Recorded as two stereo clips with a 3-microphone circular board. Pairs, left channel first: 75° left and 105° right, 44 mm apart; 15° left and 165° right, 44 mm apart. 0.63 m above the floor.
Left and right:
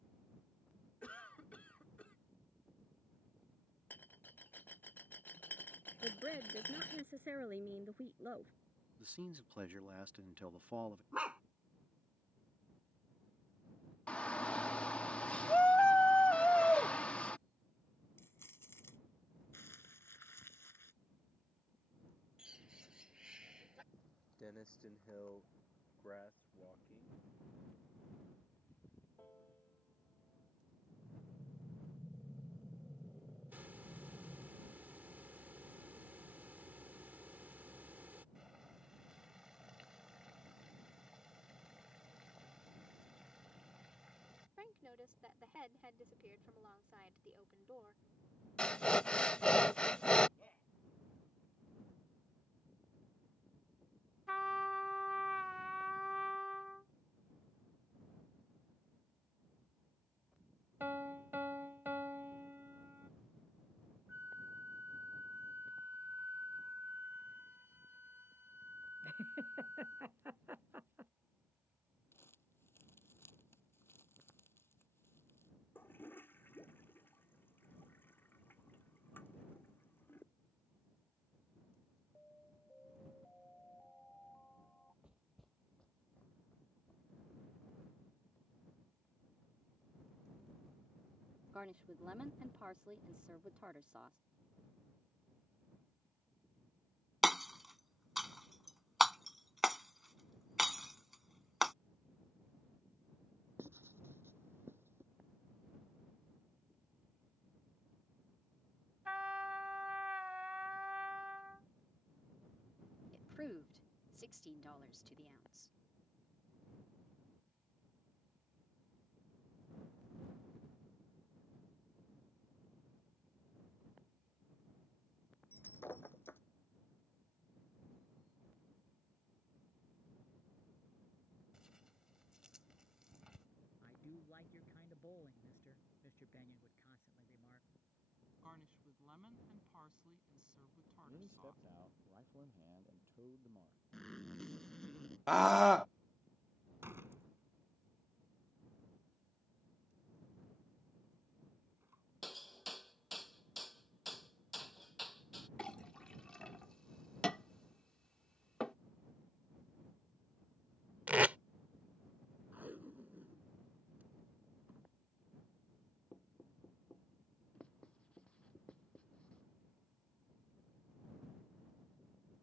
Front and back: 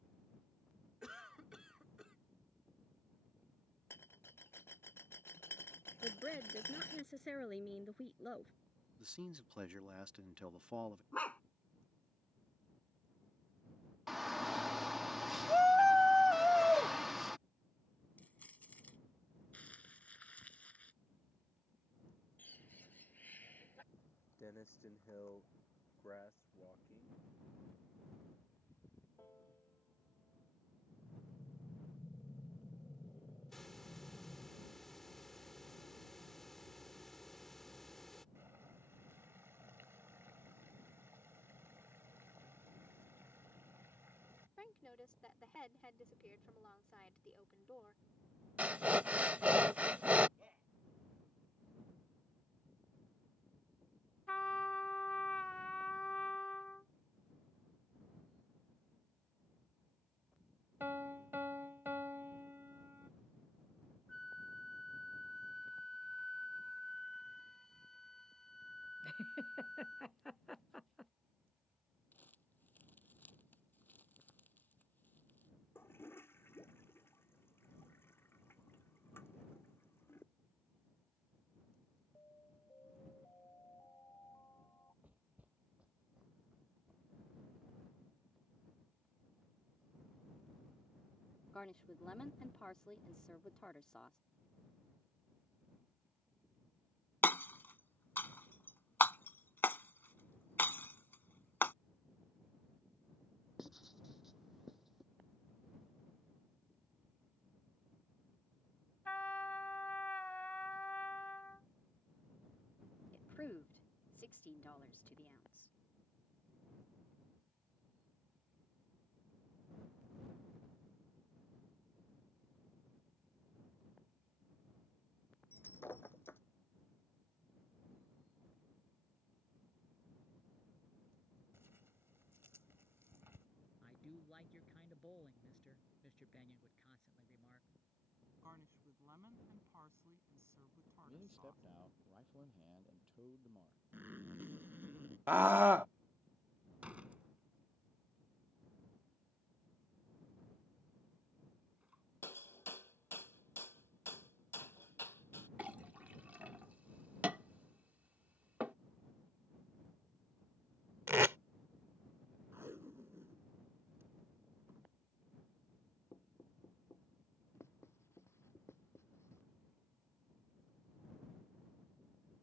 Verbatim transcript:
The bread does not necessarily mean the wheat loaf. The scenes of pleasure lasted until the fall of... Denniston Hill grass walking. Frank noticed that the head had disappeared from alongside the open door. Garnish with lemon and parsley and serve with tartar sauce. It proved sixteen dollars to the ounce. I do like your kind of bowling, mister, Mister Benyon would constantly remark. Garnish with lemon and parsley and serve with tartar Mooney sauce. Stepped out, rifle in hand, and towed the mark. Ah!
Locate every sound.
1.0 s a cough: 120° left
3.9 s a rattle: 35° left
6.0 s a woman speaking: 70° right
9.0 s a man speaking: 115° right
11.1 s a dog barking: 45° right
14.1 s a shout: 110° left
18.2 s keys jangling: 65° left
19.5 s crumpling: 70° left
22.4 s a bird: 35° right
23.9 s footsteps: 5° right; by 29.1 s 40° left
29.2 s a piano: 40° left
30.9 s breathing: 10° right
33.5 s a hiss: 65° right
38.4 s boiling: straight behind
44.6 s a woman speaking: 50° right
48.6 s breathing: 140° left
50.4 s a shout: 130° left
54.3 s a trumpet: 25° right
60.8 s a piano: 135° right
64.1 s a flute: 65° right
69.0 s a giggle: 70° right
72.1 s crumpling: 60° left
75.8 s a toilet flushing: 40° left
82.2 s an alarm: 5° left
85.0 s footsteps: 150° right; by 90.7 s 110° left
91.5 s a woman speaking: 50° right
97.2 s hammering: 20° right
103.6 s writing: 85° right
109.0 s a trumpet: 40° right
113.1 s a woman speaking: 10° right
125.5 s breaking glass: 45° left
131.5 s tearing paper: straight behind
133.8 s a man speaking: 90° left
138.4 s a woman speaking: 170° right
141.1 s a man speaking: 90° right
143.9 s a zipper: 155° left
145.3 s a scream: 175° left
146.8 s a door slam: 105° right
152.2 s hammering: 15° right
155.6 s a clink: 145° left
161.1 s tape being pulled: 150° right
162.5 s tape being pulled: 150° right
166.1 s knocking: 20° left
167.6 s writing: 10° left